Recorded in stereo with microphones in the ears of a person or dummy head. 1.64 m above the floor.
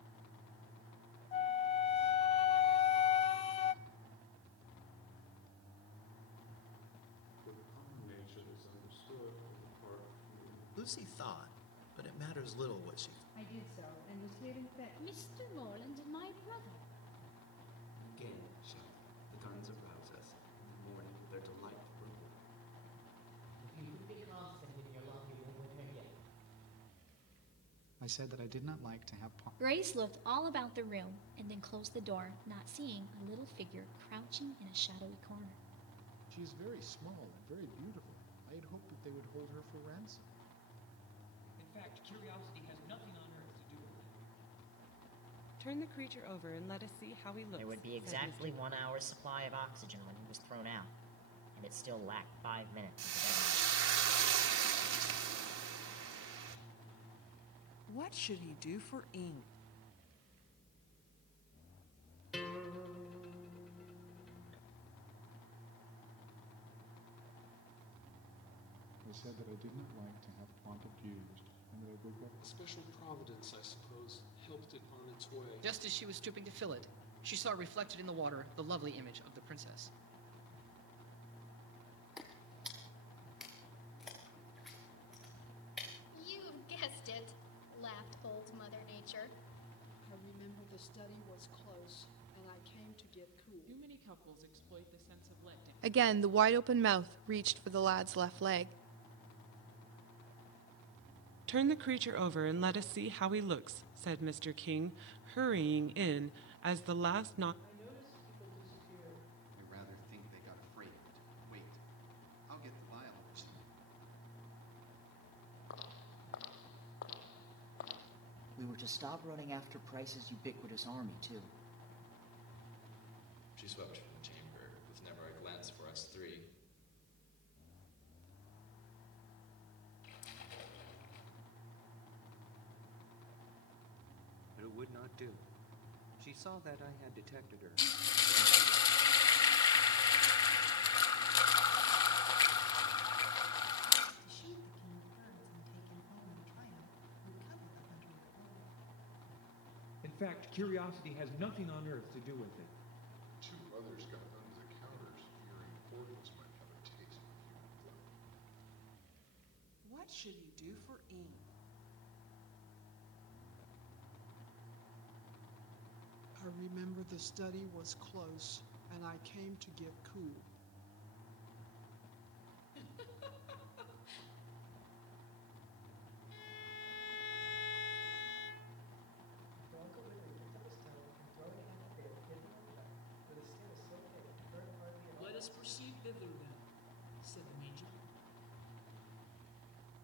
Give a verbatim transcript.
Lucy thought, but it matters little what she thought. I did so, and was here in fact. Mister Morland and my brother. Again, shouted. The guns arouse us in the morning with their delightful rumor. You would be constant in your love with her yet. I said that I did not like to have par- Grace looked all about the room and then closed the door, not seeing a little figure crouching in a shadowy corner. She is very small and very beautiful. I had hoped that they would hold her for ransom. In fact, curiosity has nothing on earth to do with it. Turn the creature over and let us see how he looks. There would be exactly one hour's supply of oxygen when he was thrown out, and it still lacked five minutes. What should he do for ink? I said that I did not like to have Pontiff used, and that I would regret. Special providence, I suppose, helped it on its way. Just as she was stooping to fill it, she saw reflected in the water the lovely image of the princess. You've guessed it, laughed old Mother Nature. I remember the study was close, and I came to get cool. Too many couples exploit the sense of letdown. Again, the wide-open mouth reached for the lad's left leg. Turn the creature over and let us see how he looks, said Mister King, hurrying in as the last knock. I noticed people disappear. I rather think they got afraid. Wait, I'll get the violence. We were to stop running after Price's ubiquitous army, too. She swept from the chamber with never a glance for us three. But it would not do. She saw that I had detected her. In fact, curiosity has nothing on earth to do with it. Two others got under the counters, fearing portals might have a taste of human blood. What should he do for ink? I remember the study was close, and I came to get cool. Let us proceed thither, then, said the Major.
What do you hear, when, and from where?
1.3 s a flute: 35° left (ahead or behind), 0.6 m
7.5 s a man speaking: 65° left (ahead or behind), 4 m
10.8 s a man speaking: 75° left (ahead or behind), 1.5 m
13.3 s a woman speaking: 30° left (ahead or behind), 3.5 m
15.0 s a woman speaking: 20° left (ahead or behind), 1.9 m
17.9 s a man speaking: 70° left (ahead or behind), 7.5 m
23.6 s a woman speaking: 40° right (ahead or behind), 6.5 m
28.0 s a man speaking: 85° right, 1.6 m
29.6 s a woman speaking: 55° right (ahead or behind), 1.1 m
36.3 s a man speaking: 65° right (ahead or behind), 1.1 m
41.6 s a man speaking: 35° left (ahead or behind), 9 m
45.6 s a woman speaking: 15° left (ahead or behind), 1.0 m
47.6 s a man speaking: 30° right (ahead or behind), 1.3 m
53.0 s frying: 60° right (ahead or behind), 2 m
57.9 s a woman speaking: 55° left (ahead or behind), 0.7 m
62.3 s a guitar: 5° right (ahead or behind), 4 m
69.0 s a man speaking: 45° right (ahead or behind), 2.5 m
72.4 s a man speaking: 30° left (ahead or behind), 4 m
75.6 s a man speaking: 70° right (ahead or behind), 1.3 m
82.2 s footsteps: centre (ahead or behind), 3.5 m
86.1 s a woman speaking: 75° left (ahead or behind), 3 m
90.0 s a woman speaking: 30° left (ahead or behind), 3 m
93.7 s a woman speaking: 75° right (ahead or behind), 2.5 m
95.8 s a woman speaking: 65° right (ahead or behind), 0.5 m
101.5 s a woman speaking: 65° right (ahead or behind), 0.8 m
107.6 s a woman speaking: centre (ahead or behind), 7.5 m
109.6 s a man speaking: 80° right, 4 m
115.7 s footsteps: 70° left (ahead or behind), 5 m; by 118.0 s 45° left (ahead or behind), 3.5 m
118.6 s a man speaking: 20° right (ahead or behind), 2 m
123.6 s a man speaking: 50° left (ahead or behind), 6.5 m
130.0 s a splash: 45° left (ahead or behind), 5 m
134.6 s a man speaking: 45° right (ahead or behind), 1.4 m
137.8 s frying: 20° left (ahead or behind), 1.2 m
144.2 s a woman speaking: 65° left (ahead or behind), 8.5 m
150.0 s a man speaking: 50° left (ahead or behind), 1.9 m
153.3 s a man speaking: 70° right (ahead or behind), 6 m
159.8 s a woman speaking: 60° right (ahead or behind), 2.5 m
166.3 s a woman speaking: 90° right, 0.9 m
172.8 s a giggle: 55° left (ahead or behind), 4.5 m
176.3 s a violin: 70° left (ahead or behind), 3.5 m
179.7 s a man speaking: 50° right (ahead or behind), 9 m
185.2 s a woman speaking: 75° left (ahead or behind), 5.5 m